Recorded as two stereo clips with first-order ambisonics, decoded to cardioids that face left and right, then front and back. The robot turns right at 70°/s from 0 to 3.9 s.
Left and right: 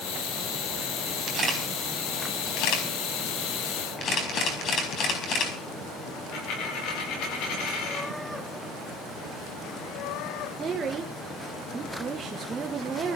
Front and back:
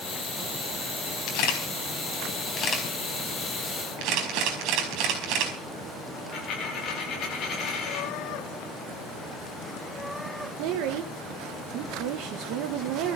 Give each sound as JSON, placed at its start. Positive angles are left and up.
{"t": 1.3, "sound": "a camera shutter", "azimuth_deg": -40, "distance_m": 4.5}
{"t": 6.1, "sound": "a dropped coin", "azimuth_deg": 60, "distance_m": 7.5}
{"t": 10.6, "sound": "a woman speaking", "azimuth_deg": -160, "distance_m": 1.4}